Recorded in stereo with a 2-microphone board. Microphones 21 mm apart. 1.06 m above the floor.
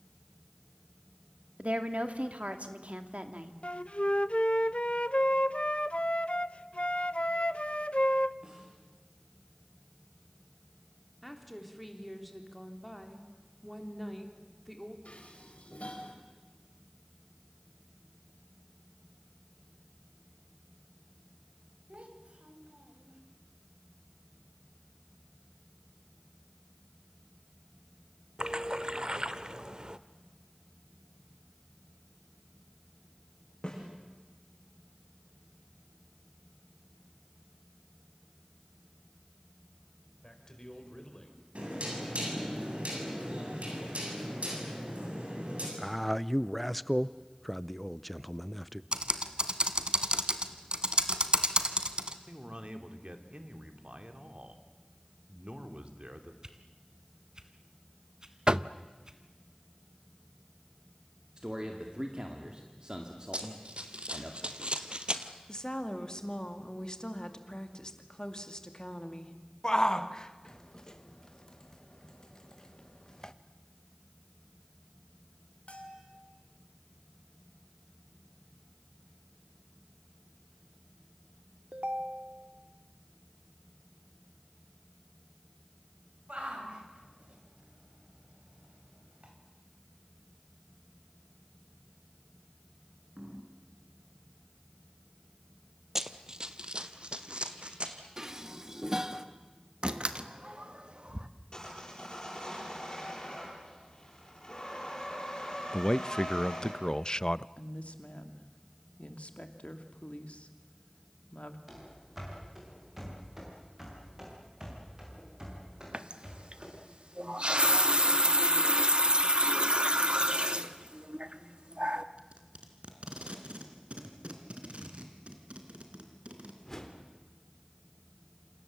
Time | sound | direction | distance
1.6 | a woman speaking | 80° right | 2 m
3.6 | a flute | 65° left (ahead or behind) | 0.5 m
8.4 | a snare drum | 40° right (ahead or behind) | 8.5 m
11.2 | a woman speaking | 5° right (ahead or behind) | 3.5 m
15.1 | dishes clattering | 80° left | 4 m
21.9 | a child speaking | 70° right (ahead or behind) | 4 m
28.4 | a splash | 35° right (ahead or behind) | 1.0 m
33.6 | a snare drum | 50° left (ahead or behind) | 9 m
40.2 | a man speaking | 25° left (ahead or behind) | 4.5 m
41.5 | knocking | 75° right (ahead or behind) | 8.5 m
45.8 | a man speaking | centre (ahead or behind) | 0.5 m
48.9 | typing on a keyboard | 50° right (ahead or behind) | 1.6 m
52.3 | a man speaking | 50° right (ahead or behind) | 2.5 m
56.4 | a whoosh | 35° right (ahead or behind) | 1.8 m
58.5 | knocking | 45° right (ahead or behind) | 0.5 m
61.4 | a man speaking | 30° right (ahead or behind) | 2.5 m
63.3 | running footsteps | 50° right (ahead or behind) | 2.5 m
65.5 | a woman speaking | 30° left (ahead or behind) | 2.5 m
69.6 | a shout | 35° left (ahead or behind) | 1.2 m
75.7 | a bell | 75° left (ahead or behind) | 3.5 m
81.7 | a ringtone | 80° right | 1.5 m
86.3 | a shout | 65° right (ahead or behind) | 6 m
93.2 | knocking | 75° right (ahead or behind) | 9 m
96.0 | running footsteps | 20° right (ahead or behind) | 1.1 m
98.2 | dishes clattering | 30° right (ahead or behind) | 1.3 m
99.8 | a door slam | 55° right (ahead or behind) | 1.3 m
101.5 | sawing | 30° left (ahead or behind) | 9.5 m
105.7 | a man speaking | 40° left (ahead or behind) | 0.5 m
107.6 | a woman speaking | 80° left | 2 m
111.7 | running footsteps | 10° right (ahead or behind) | 10 m
115.9 | a running tap | 45° right (ahead or behind) | 1.1 m
122.2 | tape being pulled | 70° right (ahead or behind) | 3 m
126.6 | a whoosh | 25° left (ahead or behind) | 3 m